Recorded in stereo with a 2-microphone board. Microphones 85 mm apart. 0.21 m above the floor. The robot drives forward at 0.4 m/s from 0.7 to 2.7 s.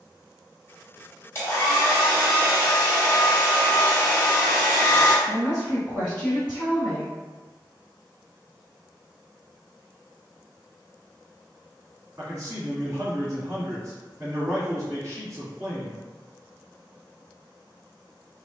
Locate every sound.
1.4 s a hair dryer: 35° left (ahead or behind), 1.1 m; by 5.2 s 25° left (ahead or behind), 1.4 m
5.2 s a woman speaking: 25° left (ahead or behind), 1.9 m
12.2 s a man speaking: 35° right (ahead or behind), 1.4 m